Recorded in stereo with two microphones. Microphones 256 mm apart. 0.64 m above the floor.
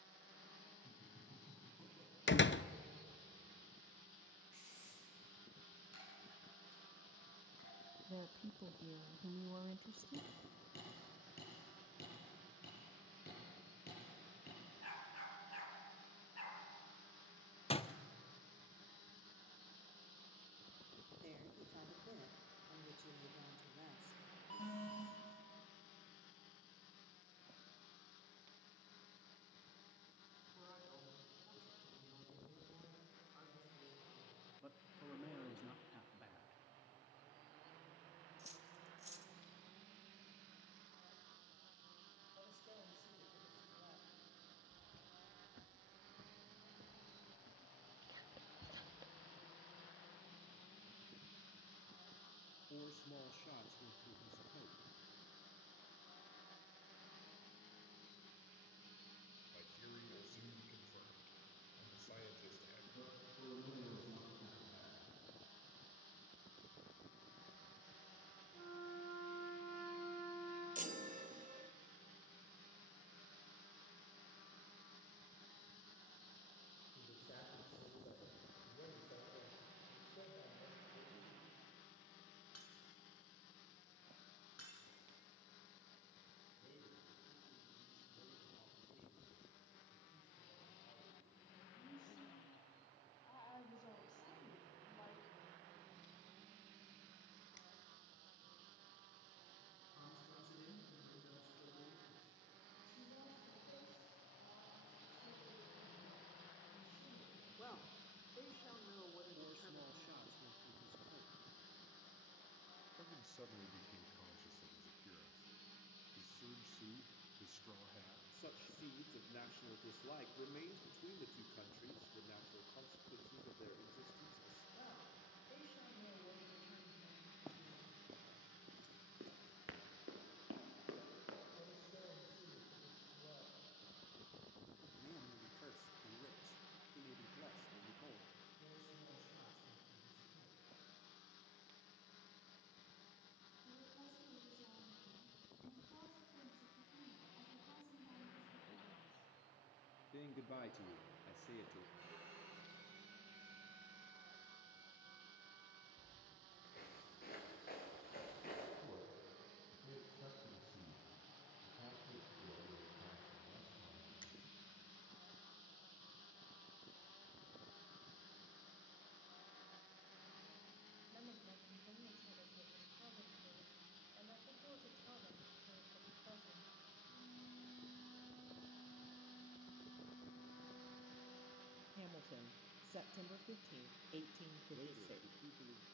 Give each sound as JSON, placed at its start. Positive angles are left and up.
{"t": 0.8, "sound": "laughter", "side_deg": 10, "distance_m": 6.5}
{"t": 2.3, "sound": "a door slam", "side_deg": 50, "distance_m": 0.5}
{"t": 4.5, "sound": "writing", "side_deg": 30, "distance_m": 8.5}
{"t": 5.9, "sound": "a chime", "side_deg": 80, "distance_m": 6.0}
{"t": 8.1, "sound": "a woman speaking", "side_deg": -20, "distance_m": 0.5}
{"t": 10.1, "sound": "hammering", "side_deg": 40, "distance_m": 10.0}
{"t": 14.8, "sound": "a dog barking", "side_deg": 85, "distance_m": 3.5}
{"t": 17.7, "sound": "a door slam", "side_deg": 25, "distance_m": 0.6}
{"t": 21.2, "sound": "a woman speaking", "side_deg": -35, "distance_m": 1.8}
{"t": 24.5, "sound": "an alarm", "side_deg": 30, "distance_m": 7.5}
{"t": 30.4, "sound": "a man speaking", "side_deg": -10, "distance_m": 5.5}
{"t": 34.6, "sound": "a man speaking", "side_deg": -5, "distance_m": 0.9}
{"t": 38.4, "sound": "cutlery clinking", "side_deg": -25, "distance_m": 1.1}
{"t": 42.3, "sound": "a man speaking", "side_deg": -30, "distance_m": 3.0}
{"t": 44.7, "sound": "footsteps", "side_deg": -60, "distance_m": 1.4}
{"t": 48.0, "sound": "whispering", "side_deg": -15, "distance_m": 0.5}
{"t": 52.7, "sound": "a man speaking", "side_deg": 45, "distance_m": 0.8}
{"t": 59.5, "sound": "a man speaking", "side_deg": 40, "distance_m": 2.5}
{"t": 62.9, "sound": "a man speaking", "side_deg": 45, "distance_m": 9.5}
{"t": 68.5, "sound": "a trumpet", "side_deg": 25, "distance_m": 9.0}
{"t": 70.8, "sound": "a chime", "side_deg": -30, "distance_m": 0.7}
{"t": 77.0, "sound": "a man speaking", "side_deg": 40, "distance_m": 3.0}
{"t": 82.5, "sound": "breaking glass", "side_deg": 80, "distance_m": 2.5}
{"t": 86.6, "sound": "a man speaking", "side_deg": 30, "distance_m": 4.0}
{"t": 91.7, "sound": "a woman speaking", "side_deg": 15, "distance_m": 3.5}
{"t": 97.6, "sound": "a finger snap", "side_deg": 45, "distance_m": 1.2}
{"t": 100.0, "sound": "a man speaking", "side_deg": 85, "distance_m": 6.0}
{"t": 102.8, "sound": "a woman speaking", "side_deg": 80, "distance_m": 3.5}
{"t": 107.6, "sound": "a woman speaking", "side_deg": 10, "distance_m": 2.0}
{"t": 109.3, "sound": "a man speaking", "side_deg": -45, "distance_m": 0.9}
{"t": 113.0, "sound": "a man speaking", "side_deg": 0, "distance_m": 0.9}
{"t": 118.3, "sound": "a man speaking", "side_deg": 35, "distance_m": 1.3}
{"t": 124.8, "sound": "a woman speaking", "side_deg": 35, "distance_m": 4.0}
{"t": 127.5, "sound": "running footsteps", "side_deg": 5, "distance_m": 0.6}
{"t": 131.6, "sound": "a man speaking", "side_deg": 20, "distance_m": 3.0}
{"t": 134.9, "sound": "a man speaking", "side_deg": 10, "distance_m": 1.2}
{"t": 138.6, "sound": "a man speaking", "side_deg": 65, "distance_m": 5.0}
{"t": 143.7, "sound": "a woman speaking", "side_deg": 5, "distance_m": 5.0}
{"t": 150.1, "sound": "a man speaking", "side_deg": 45, "distance_m": 0.9}
{"t": 151.9, "sound": "a violin", "side_deg": -5, "distance_m": 6.5}
{"t": 156.0, "sound": "footsteps", "side_deg": 45, "distance_m": 3.5}
{"t": 158.7, "sound": "a man speaking", "side_deg": -15, "distance_m": 4.0}
{"t": 164.2, "sound": "a finger snap", "side_deg": 20, "distance_m": 1.0}
{"t": 171.1, "sound": "a woman speaking", "side_deg": -10, "distance_m": 2.5}
{"t": 177.1, "sound": "a flute", "side_deg": 80, "distance_m": 7.0}
{"t": 181.9, "sound": "a woman speaking", "side_deg": -25, "distance_m": 0.7}
{"t": 184.7, "sound": "a man speaking", "side_deg": -25, "distance_m": 0.6}